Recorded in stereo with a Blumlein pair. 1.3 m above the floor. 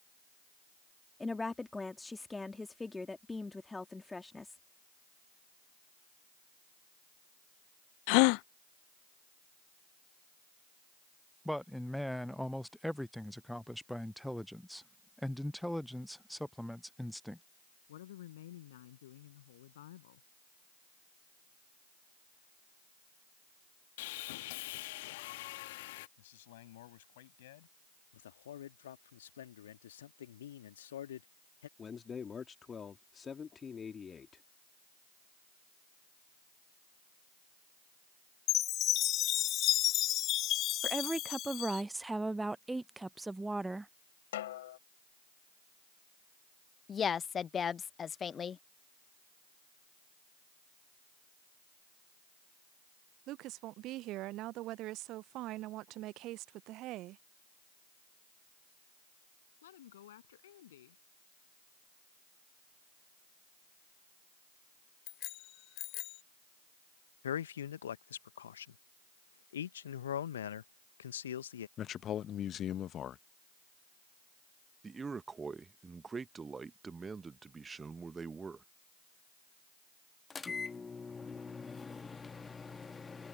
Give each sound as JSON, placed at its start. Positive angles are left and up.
{"t": 1.2, "sound": "a woman speaking", "azimuth_deg": 10}
{"t": 8.1, "sound": "a gasp", "azimuth_deg": 45}
{"t": 11.4, "sound": "a man speaking", "azimuth_deg": 0}
{"t": 17.9, "sound": "a woman speaking", "azimuth_deg": 60}
{"t": 24.0, "sound": "sawing", "azimuth_deg": 50}
{"t": 26.2, "sound": "a man speaking", "azimuth_deg": 55}
{"t": 28.1, "sound": "a man speaking", "azimuth_deg": 60}
{"t": 31.8, "sound": "a man speaking", "azimuth_deg": 20}
{"t": 38.5, "sound": "a chime", "azimuth_deg": 35}
{"t": 40.8, "sound": "a woman speaking", "azimuth_deg": -10}
{"t": 44.3, "sound": "a snare drum", "azimuth_deg": 60}
{"t": 46.9, "sound": "a woman speaking", "azimuth_deg": 20}
{"t": 53.3, "sound": "a woman speaking", "azimuth_deg": -35}
{"t": 59.6, "sound": "a woman speaking", "azimuth_deg": 60}
{"t": 65.1, "sound": "a bicycle bell", "azimuth_deg": 35}
{"t": 67.2, "sound": "a man speaking", "azimuth_deg": 65}
{"t": 71.8, "sound": "a man speaking", "azimuth_deg": 25}
{"t": 74.8, "sound": "a man speaking", "azimuth_deg": -15}
{"t": 80.3, "sound": "a microwave", "azimuth_deg": 15}